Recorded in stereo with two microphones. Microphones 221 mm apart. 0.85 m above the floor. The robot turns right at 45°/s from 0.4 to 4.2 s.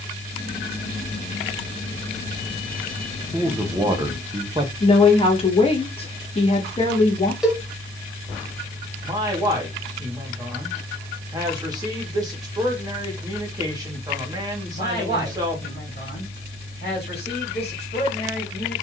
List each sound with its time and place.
3.3 s a man speaking: 175° right, 0.6 m; by 4.7 s 135° right, 0.6 m
4.8 s a woman speaking: 25° left (ahead or behind), 0.9 m
7.4 s a cowbell: 5° right (ahead or behind), 0.6 m
9.0 s a man speaking: 15° right (ahead or behind), 1.0 m
14.7 s a man speaking: 50° left (ahead or behind), 1.6 m